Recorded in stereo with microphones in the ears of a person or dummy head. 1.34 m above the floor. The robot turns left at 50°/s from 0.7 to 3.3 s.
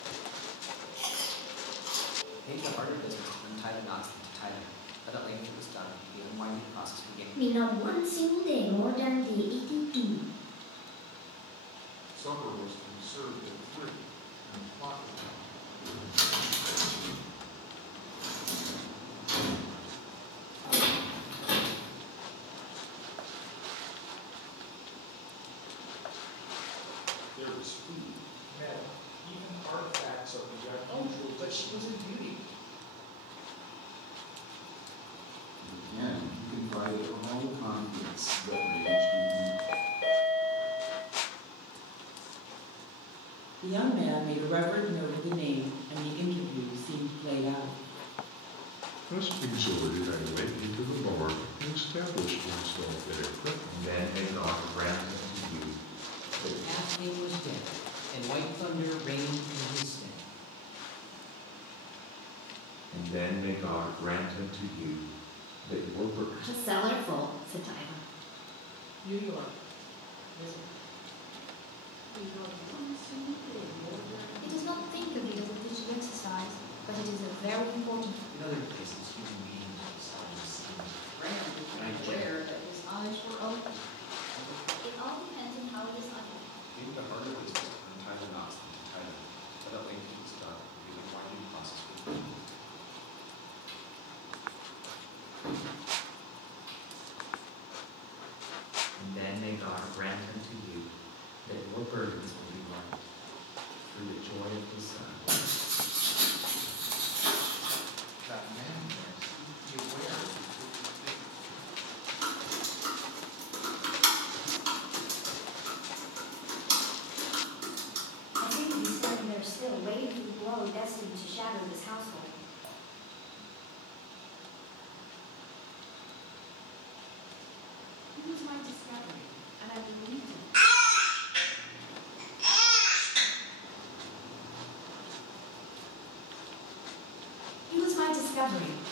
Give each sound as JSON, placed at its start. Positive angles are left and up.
{"t": 0.9, "sound": "chewing", "side_deg": 10, "distance_m": 0.5}
{"t": 2.5, "sound": "a man speaking", "azimuth_deg": 120, "distance_m": 0.8}
{"t": 7.3, "sound": "a woman speaking", "side_deg": 50, "distance_m": 1.1}
{"t": 12.2, "sound": "a man speaking", "side_deg": -35, "distance_m": 1.9}
{"t": 15.2, "sound": "a cupboard door", "side_deg": -50, "distance_m": 1.0}
{"t": 20.6, "sound": "a rattle", "side_deg": 50, "distance_m": 1.8}
{"t": 27.4, "sound": "a man speaking", "side_deg": 20, "distance_m": 0.8}
{"t": 30.9, "sound": "a woman speaking", "side_deg": -35, "distance_m": 1.9}
{"t": 35.6, "sound": "a man speaking", "side_deg": -60, "distance_m": 1.7}
{"t": 38.5, "sound": "a chime", "side_deg": 60, "distance_m": 1.1}
{"t": 43.6, "sound": "a woman speaking", "side_deg": -40, "distance_m": 1.0}
{"t": 49.1, "sound": "a man speaking", "side_deg": 45, "distance_m": 0.7}
{"t": 53.6, "sound": "a man speaking", "side_deg": -15, "distance_m": 0.8}
{"t": 56.6, "sound": "a man speaking", "side_deg": 40, "distance_m": 0.6}
{"t": 62.9, "sound": "a man speaking", "side_deg": -30, "distance_m": 1.9}
{"t": 66.3, "sound": "a woman speaking", "side_deg": -5, "distance_m": 0.7}
{"t": 69.0, "sound": "a woman speaking", "side_deg": -35, "distance_m": 1.9}
{"t": 72.1, "sound": "a woman speaking", "side_deg": -35, "distance_m": 1.8}
{"t": 74.4, "sound": "a woman speaking", "side_deg": 45, "distance_m": 0.7}
{"t": 78.3, "sound": "a man speaking", "side_deg": -15, "distance_m": 1.3}
{"t": 81.2, "sound": "a woman speaking", "side_deg": 65, "distance_m": 1.2}
{"t": 84.8, "sound": "a woman speaking", "side_deg": -10, "distance_m": 1.4}
{"t": 86.8, "sound": "a man speaking", "side_deg": 50, "distance_m": 0.8}
{"t": 92.1, "sound": "a cupboard door", "side_deg": -15, "distance_m": 1.0}
{"t": 99.0, "sound": "a man speaking", "side_deg": 50, "distance_m": 1.2}
{"t": 105.3, "sound": "writing", "side_deg": -50, "distance_m": 1.6}
{"t": 108.3, "sound": "a man speaking", "side_deg": -5, "distance_m": 1.0}
{"t": 112.2, "sound": "typing on a keyboard", "side_deg": -55, "distance_m": 1.9}
{"t": 118.4, "sound": "a woman speaking", "side_deg": 10, "distance_m": 1.4}
{"t": 122.6, "sound": "a clink", "side_deg": -50, "distance_m": 0.5}
{"t": 128.2, "sound": "a woman speaking", "side_deg": -40, "distance_m": 0.8}
{"t": 130.5, "sound": "a baby crying", "side_deg": -25, "distance_m": 0.6}
{"t": 137.7, "sound": "a woman speaking", "side_deg": 65, "distance_m": 1.3}